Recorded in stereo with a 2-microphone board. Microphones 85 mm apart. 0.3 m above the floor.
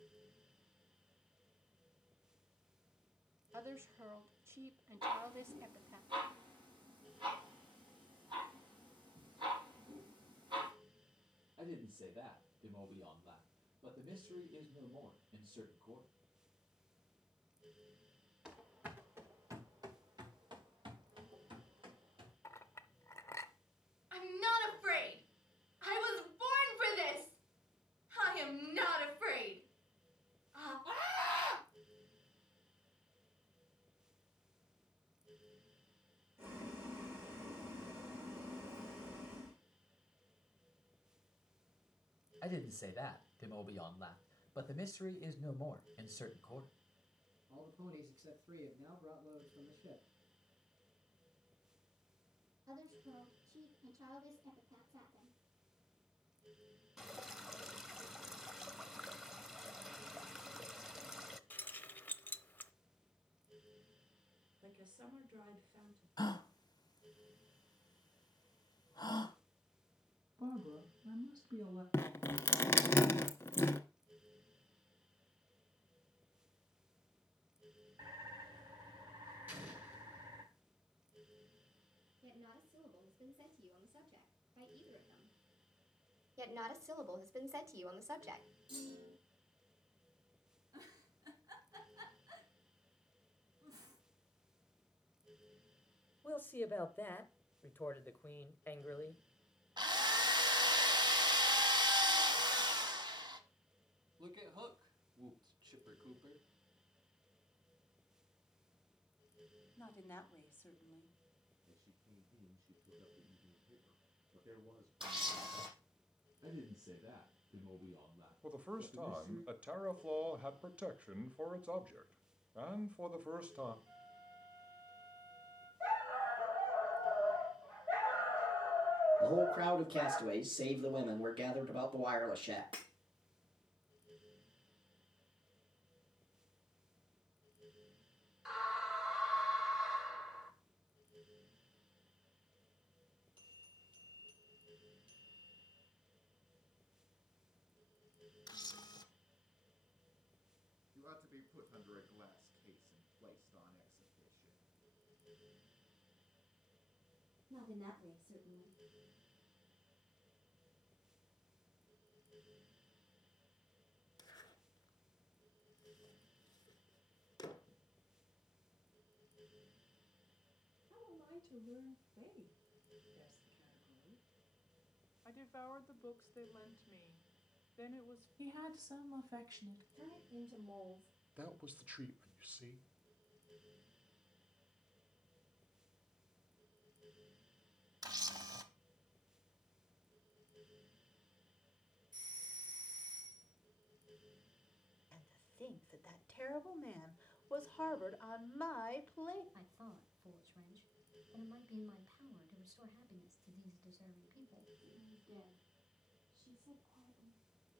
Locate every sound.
3.5 s a woman speaking: 30° right (ahead or behind), 1.1 m
5.0 s ticking: 70° right (ahead or behind), 4.5 m
11.6 s a man speaking: 80° right, 7 m
18.4 s running footsteps: 5° right (ahead or behind), 2 m; by 22.3 s 85° right, 4.5 m
22.4 s a clink: 30° left (ahead or behind), 0.8 m
24.1 s a shout: 25° right (ahead or behind), 5.5 m
30.9 s a scream: 70° right (ahead or behind), 8 m
36.4 s boiling: 25° right (ahead or behind), 5 m
42.4 s a man speaking: 25° left (ahead or behind), 1.3 m
47.5 s a man speaking: 50° right (ahead or behind), 4 m
52.7 s a woman speaking: 45° right (ahead or behind), 6.5 m
57.0 s dripping: 5° right (ahead or behind), 0.7 m
61.5 s keys jangling: 20° left (ahead or behind), 0.6 m
64.6 s a woman speaking: 65° right (ahead or behind), 4 m
66.2 s a gasp: 50° left (ahead or behind), 1.1 m
70.4 s a woman speaking: 55° right (ahead or behind), 2 m
71.9 s dripping: 30° left (ahead or behind), 0.9 m
78.0 s a bird: 60° right (ahead or behind), 7.5 m
79.5 s an explosion: 20° right (ahead or behind), 4.5 m
82.2 s a woman speaking: 75° right (ahead or behind), 6.5 m
86.4 s a woman speaking: 40° right (ahead or behind), 1.8 m
88.7 s a clunk: 75° right (ahead or behind), 5.5 m
90.7 s a giggle: 50° right (ahead or behind), 2.5 m
96.2 s a man speaking: 25° left (ahead or behind), 1.0 m
99.8 s a drill: 60° right (ahead or behind), 1.3 m
104.2 s a man speaking: 60° right (ahead or behind), 2 m
109.8 s a woman speaking: 25° left (ahead or behind), 1.7 m
111.7 s a man speaking: 45° right (ahead or behind), 4.5 m
115.0 s a camera shutter: 85° right, 5.5 m
116.4 s a man speaking: 50° right (ahead or behind), 4.5 m
118.4 s a man speaking: 15° right (ahead or behind), 0.9 m
123.8 s a flute: 40° right (ahead or behind), 3.5 m
125.8 s a dog barking: 25° right (ahead or behind), 2.5 m
129.2 s a man speaking: 75° right (ahead or behind), 4.5 m
132.7 s breaking glass: 80° right, 4.5 m
138.4 s a scream: 5° right (ahead or behind), 1.7 m
143.4 s a bell: 85° right, 7.5 m
148.5 s a camera shutter: 50° left (ahead or behind), 1.1 m
150.9 s a man speaking: 35° right (ahead or behind), 3 m
157.5 s a woman speaking: 70° right (ahead or behind), 4 m
164.2 s a zipper: 50° left (ahead or behind), 1.4 m
170.9 s a woman speaking: 50° right (ahead or behind), 5 m
175.2 s a woman speaking: 25° left (ahead or behind), 1.0 m
178.4 s a woman speaking: 50° right (ahead or behind), 2.5 m
179.9 s a woman speaking: 75° right (ahead or behind), 7 m
181.4 s a man speaking: 15° right (ahead or behind), 0.9 m
188.0 s a camera shutter: 50° right (ahead or behind), 1.1 m
192.1 s a doorbell: 60° right (ahead or behind), 4 m
195.1 s a woman speaking: 15° left (ahead or behind), 0.9 m
199.5 s a woman speaking: 45° right (ahead or behind), 2.5 m
204.8 s a woman speaking: 60° right (ahead or behind), 2.5 m